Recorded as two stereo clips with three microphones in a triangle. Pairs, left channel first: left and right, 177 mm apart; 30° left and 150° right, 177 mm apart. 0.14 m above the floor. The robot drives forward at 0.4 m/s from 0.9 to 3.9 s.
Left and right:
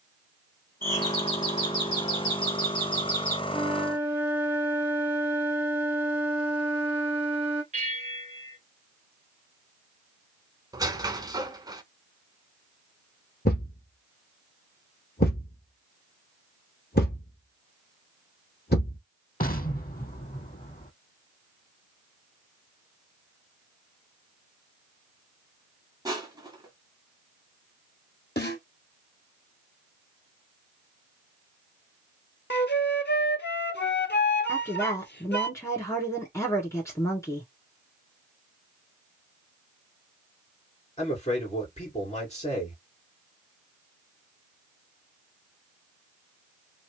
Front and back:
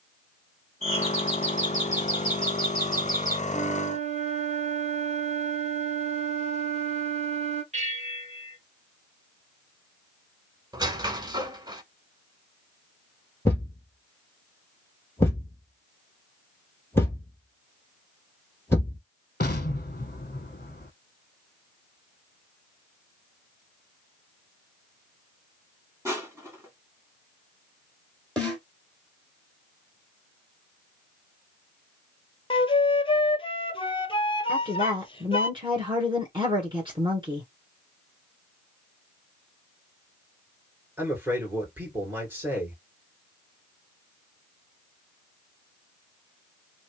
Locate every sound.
0.8 s a doorbell: 135° right, 1.8 m; by 3.4 s 160° right, 2.5 m
3.5 s a flute: 165° right, 1.1 m; by 7.6 s 170° right, 1.2 m
7.7 s a bell: 115° right, 0.8 m
10.7 s a squeak: 125° right, 0.7 m
13.4 s a thud: 105° left, 1.2 m
19.4 s an explosion: 55° left, 0.8 m
26.1 s crushing: 105° right, 1.6 m
28.4 s a snare drum: 115° left, 1.9 m
32.5 s a flute: 85° left, 0.5 m
34.5 s a woman speaking: 160° left, 1.8 m
41.0 s a man speaking: 135° left, 2.5 m